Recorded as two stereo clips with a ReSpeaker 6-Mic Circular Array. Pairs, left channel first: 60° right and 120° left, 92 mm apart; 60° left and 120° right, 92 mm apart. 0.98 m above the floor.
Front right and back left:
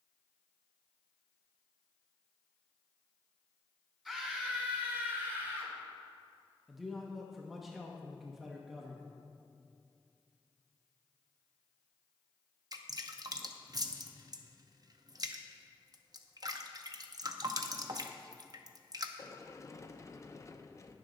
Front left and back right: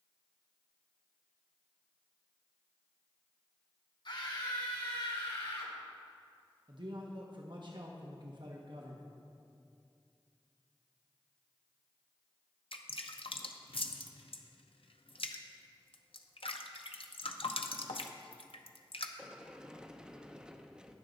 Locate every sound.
4.0 s a scream: 35° left, 3 m; by 5.7 s 60° left, 3.5 m
6.7 s a man speaking: 150° right, 1.0 m
12.7 s dripping: 75° left, 0.7 m
19.2 s a sliding door: 45° right, 0.6 m